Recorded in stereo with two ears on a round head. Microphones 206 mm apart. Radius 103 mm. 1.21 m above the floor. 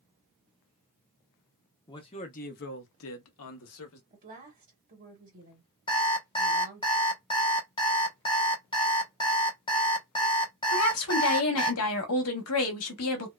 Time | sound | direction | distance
1.9 | a man speaking | 20° left (ahead or behind) | 0.7 m
4.1 | a woman speaking | 40° right (ahead or behind) | 1.4 m
5.9 | an alarm clock | 20° left (ahead or behind) | 0.7 m
10.7 | a woman speaking | 70° left (ahead or behind) | 1.0 m